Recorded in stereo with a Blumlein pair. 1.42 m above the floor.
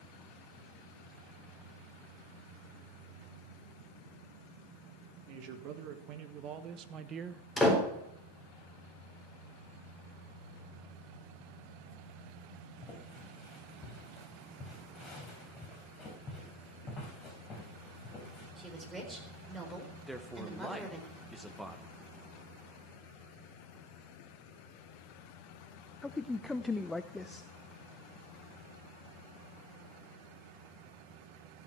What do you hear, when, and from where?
5.3 s a man speaking: 45° right, 2.5 m; by 7.4 s 15° right, 0.8 m
7.6 s a door slam: 5° left, 4.5 m
12.8 s footsteps: 25° left, 5 m
18.6 s a woman speaking: 10° right, 4 m
20.1 s a man speaking: straight ahead, 1.7 m
26.0 s a man speaking: 10° left, 0.5 m